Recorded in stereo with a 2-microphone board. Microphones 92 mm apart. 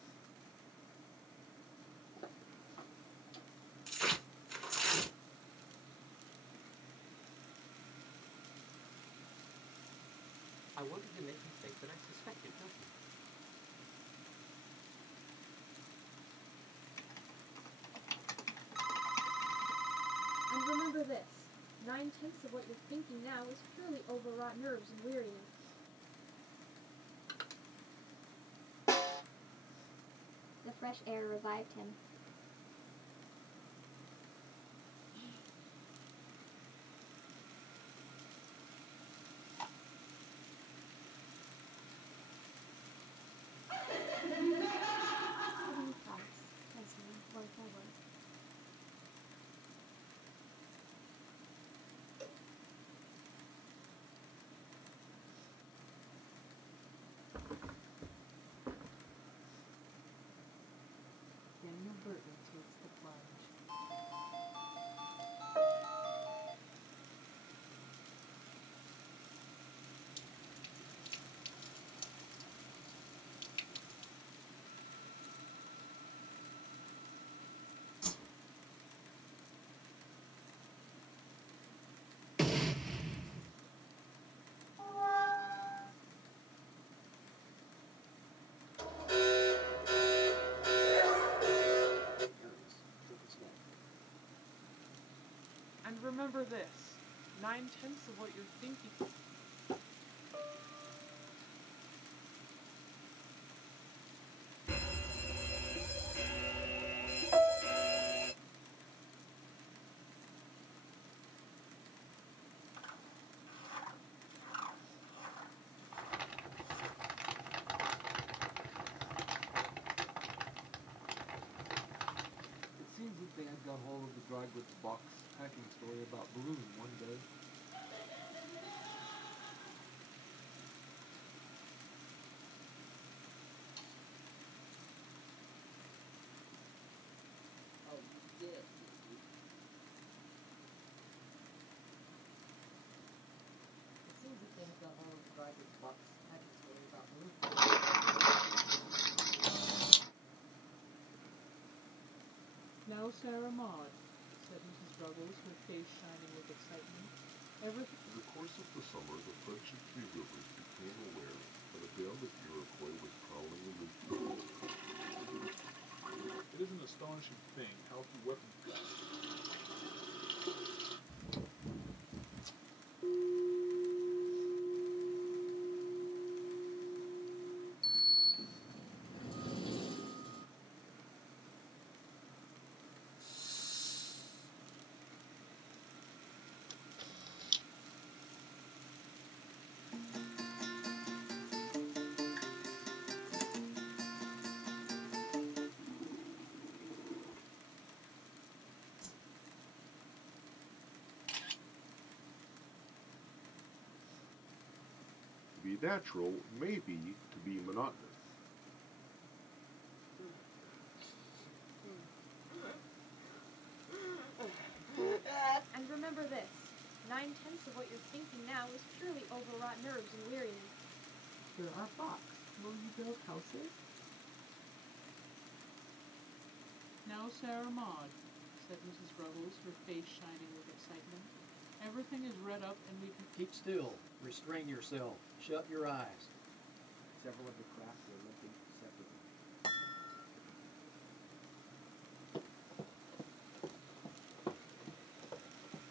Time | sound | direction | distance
2.2 | footsteps | 55° left (ahead or behind) | 2.5 m
3.9 | tearing paper | 5° left (ahead or behind) | 1.1 m
10.8 | a man speaking | 15° right (ahead or behind) | 1.2 m
17.0 | writing | 40° left (ahead or behind) | 1.1 m
18.8 | a phone ringing | centre (ahead or behind) | 0.5 m
20.5 | a woman speaking | 40° left (ahead or behind) | 2.5 m
27.3 | crushing | 40° left (ahead or behind) | 1.7 m
28.9 | a snare drum | 35° left (ahead or behind) | 1.5 m
30.6 | a woman speaking | 60° left (ahead or behind) | 2.5 m
35.1 | whispering | 20° left (ahead or behind) | 1.5 m
39.2 | chewing | 20° left (ahead or behind) | 1.4 m
43.7 | laughter | 30° left (ahead or behind) | 1.7 m
45.7 | a woman speaking | 25° left (ahead or behind) | 2 m
52.2 | a cowbell | 10° left (ahead or behind) | 2 m
57.3 | a thud | 30° right (ahead or behind) | 0.6 m
61.6 | a woman speaking | 35° left (ahead or behind) | 1.4 m
63.7 | a ringtone | 65° left (ahead or behind) | 2.5 m
65.5 | a piano | 30° right (ahead or behind) | 0.9 m
70.2 | dripping | 75° left (ahead or behind) | 3.5 m
74.7 | a flute | 55° left (ahead or behind) | 2.5 m
78.0 | a whoosh | 15° left (ahead or behind) | 1.3 m
82.4 | an explosion | centre (ahead or behind) | 0.8 m
84.8 | a squeak | 30° left (ahead or behind) | 0.6 m
88.8 | an alarm | 60° left (ahead or behind) | 4 m
92.4 | a man speaking | 60° left (ahead or behind) | 3.5 m
95.8 | a woman speaking | 5° right (ahead or behind) | 1.0 m
99.0 | hammering | 50° left (ahead or behind) | 1.9 m
100.3 | a piano | 25° right (ahead or behind) | 0.8 m
104.7 | a fire alarm | 30° left (ahead or behind) | 2.5 m
107.3 | a piano | 15° right (ahead or behind) | 1.1 m
112.8 | a zipper | 70° left (ahead or behind) | 3 m
115.9 | crumpling | 10° right (ahead or behind) | 1.4 m
122.8 | a man speaking | 15° left (ahead or behind) | 1.4 m
127.7 | laughter | 60° left (ahead or behind) | 3.5 m
133.8 | sawing | 55° left (ahead or behind) | 1.7 m
137.8 | a man speaking | 60° left (ahead or behind) | 3 m
144.1 | a man speaking | 45° left (ahead or behind) | 2.5 m
147.4 | crumpling | 50° left (ahead or behind) | 1.0 m
149.2 | a camera shutter | 85° left | 1.2 m
152.9 | a woman speaking | 45° left (ahead or behind) | 1.7 m
158.1 | a man speaking | 15° left (ahead or behind) | 1.4 m
164.0 | a toilet flushing | 20° right (ahead or behind) | 0.8 m
166.5 | a man speaking | 65° left (ahead or behind) | 3 m
168.6 | a running tap | 75° left (ahead or behind) | 3 m
171.1 | chewing | 50° left (ahead or behind) | 1.2 m
173.0 | a bell | 40° left (ahead or behind) | 0.8 m
177.8 | a sliding door | 75° left (ahead or behind) | 0.5 m
183.2 | a hiss | 45° left (ahead or behind) | 0.9 m
186.7 | a camera shutter | 60° right (ahead or behind) | 0.6 m
189.9 | a guitar | 5° left (ahead or behind) | 0.5 m
195.8 | a splash | 25° left (ahead or behind) | 0.6 m
199.0 | a whoosh | 5° right (ahead or behind) | 1.0 m
201.3 | a camera shutter | 15° left (ahead or behind) | 1.6 m
205.6 | a man speaking | 15° left (ahead or behind) | 1.1 m
210.2 | crying | 65° left (ahead or behind) | 3.5 m
215.7 | a woman speaking | 15° left (ahead or behind) | 1.3 m
221.6 | a woman speaking | 50° left (ahead or behind) | 2.5 m
227.1 | a woman speaking | centre (ahead or behind) | 1.3 m
233.3 | a man speaking | 10° left (ahead or behind) | 1.6 m
237.2 | a man speaking | 25° left (ahead or behind) | 1.0 m
239.6 | a chime | 75° left (ahead or behind) | 1.2 m
242.3 | running footsteps | 65° left (ahead or behind) | 2.5 m